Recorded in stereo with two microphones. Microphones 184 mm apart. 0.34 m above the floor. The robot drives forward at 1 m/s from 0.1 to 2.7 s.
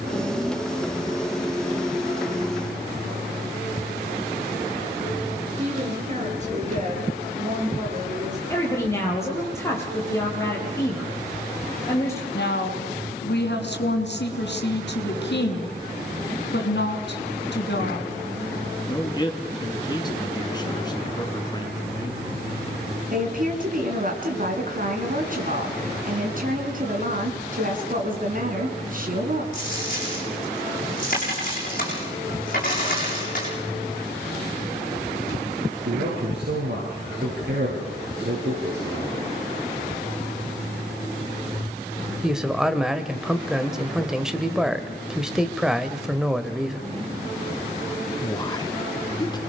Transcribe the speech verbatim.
Everybody now is a little touched with the operatic fever. Understood. Now, we have sworn secrecy to the king, but not to God. No good. They appeared to be interrupted by the crying of Archibald, and then turning to the lawn to ask what was the matter, she awoke. We helped him so much, so careful, so focused. The use of automatic and pump guns in hunting should be barred, through state pride, for no other reason.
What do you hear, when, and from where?
5.6 s a woman speaking: 40° right (ahead or behind), 7.5 m
8.5 s a woman speaking: 15° left (ahead or behind), 7.5 m
12.3 s a woman speaking: 70° left (ahead or behind), 3.5 m
18.9 s a man speaking: 20° left (ahead or behind), 3.5 m
23.1 s a woman speaking: 50° right (ahead or behind), 4 m
29.5 s a dropped coin: 50° left (ahead or behind), 7.5 m
35.9 s a man speaking: 65° right (ahead or behind), 7.5 m
42.2 s a man speaking: 5° right (ahead or behind), 1.3 m
48.2 s a man speaking: 20° left (ahead or behind), 1.2 m